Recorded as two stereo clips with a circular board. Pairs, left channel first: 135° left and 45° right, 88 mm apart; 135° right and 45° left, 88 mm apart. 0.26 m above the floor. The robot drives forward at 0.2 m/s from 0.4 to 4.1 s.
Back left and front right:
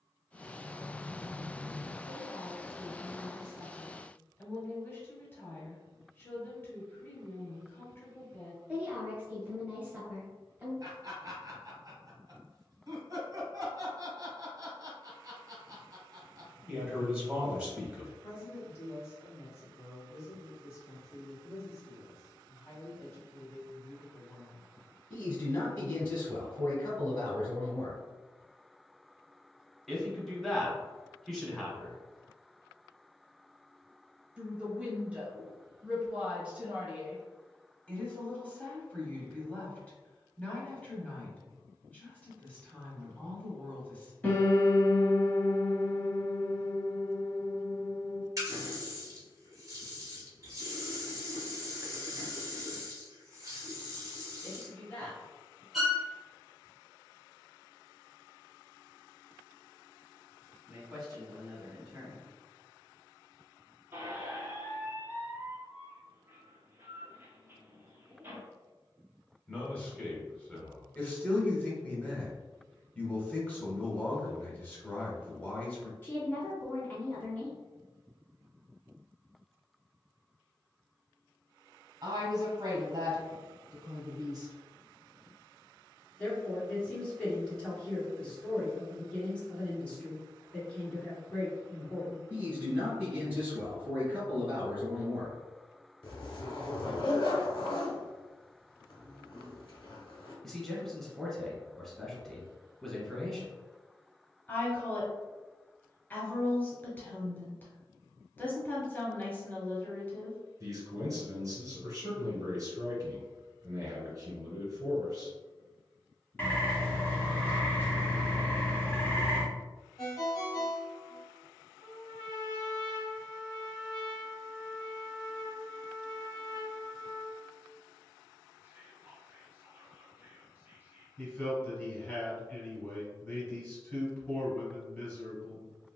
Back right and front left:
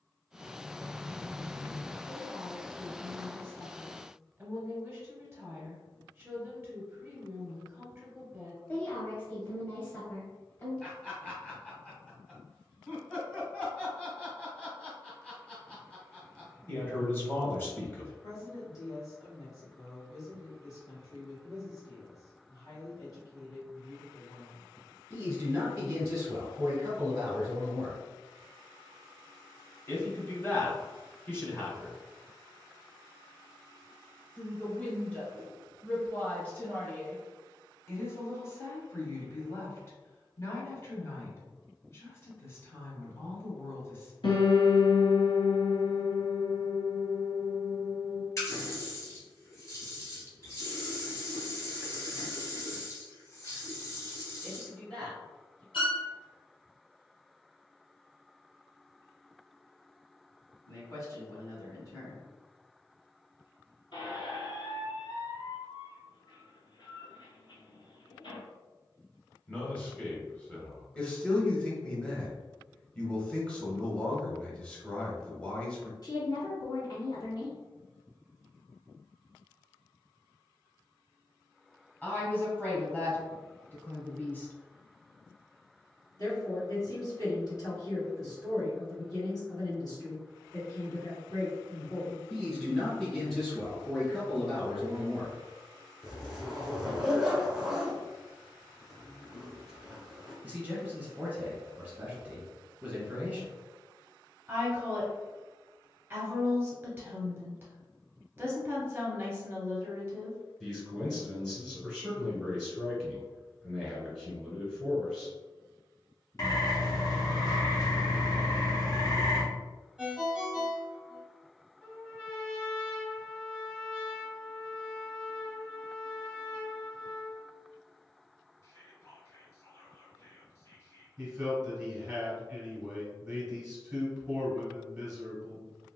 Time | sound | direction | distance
0.3 | breathing | 60° right | 1.4 m
2.0 | a woman speaking | 70° left | 1.5 m
8.7 | a woman speaking | 95° right | 1.1 m
10.8 | laughter | 65° right | 1.7 m
16.7 | a man speaking | 105° right | 1.2 m
18.2 | a woman speaking | 170° right | 1.8 m
25.1 | a man speaking | 105° left | 1.2 m
29.9 | a man speaking | 145° right | 1.0 m
34.4 | a woman speaking | 95° right | 1.1 m
37.9 | a woman speaking | 165° right | 1.1 m
44.2 | a piano | 155° right | 1.3 m
48.4 | a running tap | 90° right | 1.2 m
54.4 | a man speaking | 165° left | 1.4 m
55.7 | a violin | 130° right | 1.9 m
60.7 | a man speaking | 130° right | 1.7 m
63.9 | a squeak | 110° right | 1.0 m
69.5 | a man speaking | 175° right | 0.9 m
71.0 | a man speaking | 170° left | 0.9 m
76.0 | a woman speaking | 160° right | 1.7 m
82.0 | a woman speaking | 70° right | 1.6 m
86.2 | a woman speaking | 150° right | 1.9 m
92.3 | a man speaking | 55° right | 1.6 m
96.0 | a zipper | 130° left | 0.9 m
100.4 | a man speaking | 65° left | 1.0 m
104.5 | a woman speaking | 90° left | 1.3 m
110.6 | a man speaking | 50° right | 1.7 m
116.4 | a bird | 160° right | 0.8 m
120.0 | a ringtone | 120° left | 0.8 m
121.8 | a trumpet | 50° right | 1.1 m
128.6 | whispering | 100° right | 1.1 m
131.2 | a man speaking | 110° left | 1.4 m